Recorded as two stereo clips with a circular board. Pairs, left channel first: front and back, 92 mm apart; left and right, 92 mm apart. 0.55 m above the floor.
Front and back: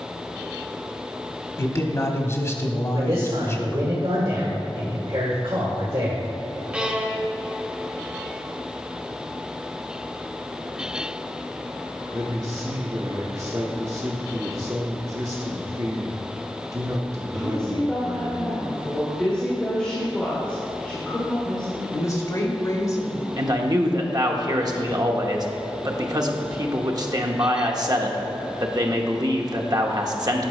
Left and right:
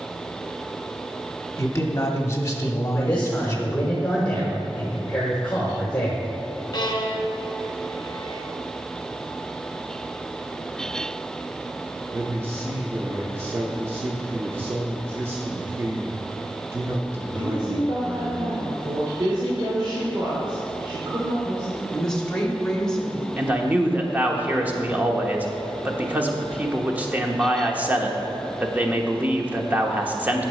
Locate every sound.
1.6 s a man speaking: 40° left, 1.2 m
2.9 s a man speaking: 160° left, 1.5 m
6.7 s a violin: 105° left, 0.8 m
12.1 s a man speaking: 145° right, 0.9 m
17.4 s a woman speaking: 80° right, 1.7 m
21.9 s a woman speaking: 10° left, 1.5 m
23.4 s a man speaking: 160° right, 1.0 m